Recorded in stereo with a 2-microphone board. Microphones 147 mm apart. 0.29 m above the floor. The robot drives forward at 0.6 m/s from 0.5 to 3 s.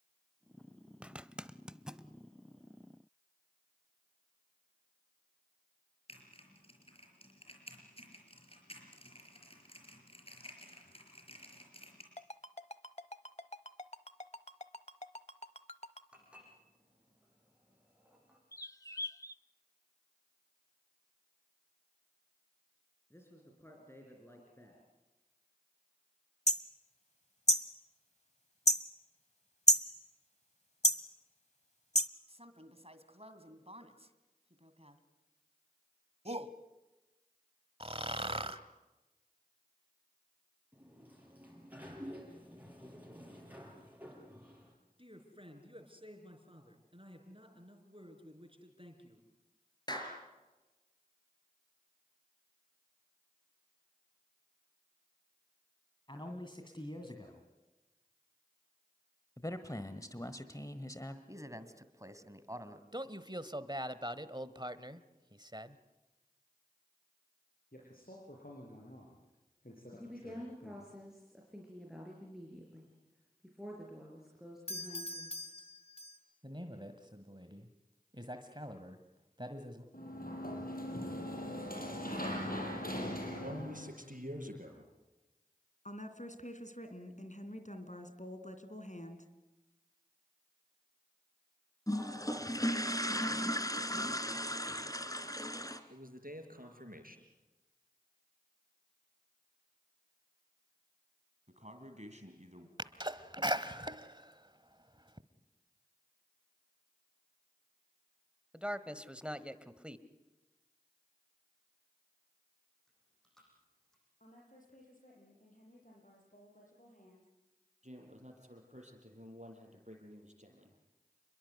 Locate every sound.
1.0 s a zipper: 10° right (ahead or behind), 0.5 m; by 2.1 s 5° right (ahead or behind), 1.0 m
6.1 s typing on a keyboard: 40° left (ahead or behind), 5.5 m
12.2 s a ringtone: 50° left (ahead or behind), 1.1 m
16.1 s dishes clattering: 10° right (ahead or behind), 9.5 m
18.5 s a bird: 25° left (ahead or behind), 0.5 m
23.1 s a man speaking: 15° left (ahead or behind), 5 m
26.5 s hammering: 50° left (ahead or behind), 1.0 m
32.3 s a woman speaking: 45° right (ahead or behind), 2.5 m
36.2 s a shout: 45° right (ahead or behind), 1.4 m
37.8 s snoring: 40° right (ahead or behind), 1.2 m
40.7 s a sliding door: 10° right (ahead or behind), 6.5 m
45.0 s a man speaking: 35° right (ahead or behind), 5 m
49.9 s a clap: 30° left (ahead or behind), 5 m
56.1 s a man speaking: 35° left (ahead or behind), 2 m
59.4 s a man speaking: 25° left (ahead or behind), 1.2 m
61.3 s a man speaking: 20° right (ahead or behind), 1.9 m
62.9 s a man speaking: 30° right (ahead or behind), 1.2 m
67.7 s a man speaking: 80° left, 6 m
69.9 s a woman speaking: 5° right (ahead or behind), 5.5 m
74.7 s a doorbell: 45° left (ahead or behind), 2.5 m
76.4 s a man speaking: 35° right (ahead or behind), 1.6 m
79.9 s a sliding door: 80° left, 6 m
83.3 s a man speaking: 65° right (ahead or behind), 6.5 m
85.8 s a woman speaking: 55° left (ahead or behind), 3 m
91.9 s a toilet flushing: 25° left (ahead or behind), 1.8 m
95.9 s a man speaking: 75° right (ahead or behind), 5 m
101.5 s a man speaking: 55° right (ahead or behind), 3 m
102.8 s a sneeze: 30° right (ahead or behind), 1.2 m
108.5 s a man speaking: 5° right (ahead or behind), 1.3 m
112.9 s chewing: 5° left (ahead or behind), 10 m
114.2 s a woman speaking: 65° left (ahead or behind), 9.5 m
117.8 s a man speaking: 55° right (ahead or behind), 7 m